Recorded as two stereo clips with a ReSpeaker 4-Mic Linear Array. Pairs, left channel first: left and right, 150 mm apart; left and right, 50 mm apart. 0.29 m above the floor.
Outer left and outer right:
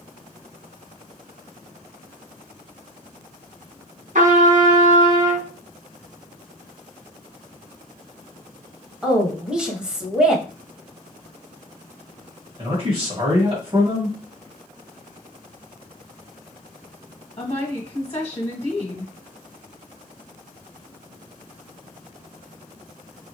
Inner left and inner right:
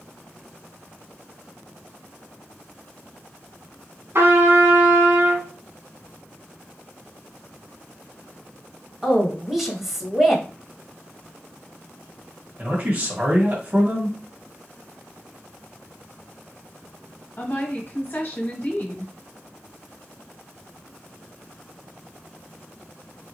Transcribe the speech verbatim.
Oh, we shall swim. And aren't you sorry for them? A mighty concession indeed.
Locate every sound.
4.2 s a trumpet: 60° right (ahead or behind), 1.4 m
9.0 s a woman speaking: 5° right (ahead or behind), 1.1 m
12.6 s a man speaking: 40° right (ahead or behind), 1.6 m
17.4 s a woman speaking: 40° left (ahead or behind), 1.3 m